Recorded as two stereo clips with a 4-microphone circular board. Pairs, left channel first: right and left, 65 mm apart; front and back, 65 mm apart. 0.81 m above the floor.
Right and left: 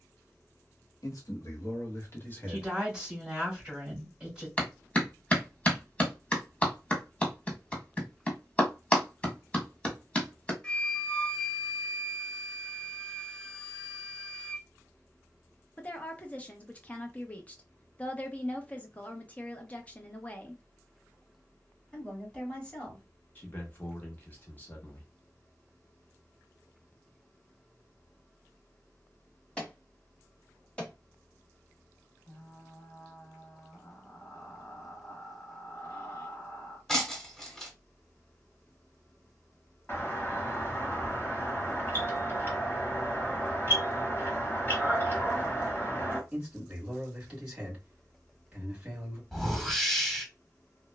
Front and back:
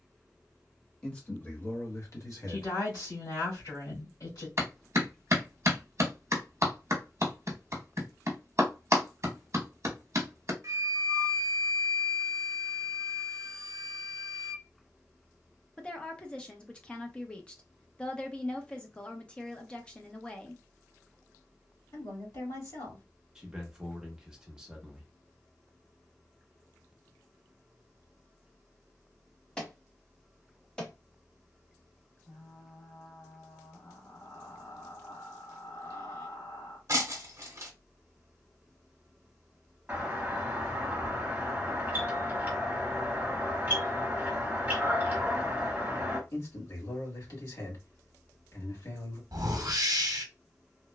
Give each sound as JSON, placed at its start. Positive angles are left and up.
{"t": 1.0, "sound": "a man speaking", "azimuth_deg": -75, "distance_m": 1.1}
{"t": 2.5, "sound": "a woman speaking", "azimuth_deg": 15, "distance_m": 1.9}
{"t": 4.6, "sound": "a clap", "azimuth_deg": -155, "distance_m": 0.9}
{"t": 10.6, "sound": "a flute", "azimuth_deg": -165, "distance_m": 0.5}
{"t": 15.8, "sound": "a woman speaking", "azimuth_deg": -55, "distance_m": 0.5}
{"t": 21.9, "sound": "a woman speaking", "azimuth_deg": -15, "distance_m": 2.0}
{"t": 23.4, "sound": "a man speaking", "azimuth_deg": -110, "distance_m": 0.8}
{"t": 29.6, "sound": "an alarm", "azimuth_deg": -50, "distance_m": 1.3}
{"t": 32.3, "sound": "frying", "azimuth_deg": -40, "distance_m": 1.4}
{"t": 36.9, "sound": "breaking glass", "azimuth_deg": -175, "distance_m": 0.8}
{"t": 39.9, "sound": "a doorbell", "azimuth_deg": -125, "distance_m": 1.2}
{"t": 46.3, "sound": "a man speaking", "azimuth_deg": 15, "distance_m": 1.5}
{"t": 49.3, "sound": "a whoosh", "azimuth_deg": 180, "distance_m": 0.7}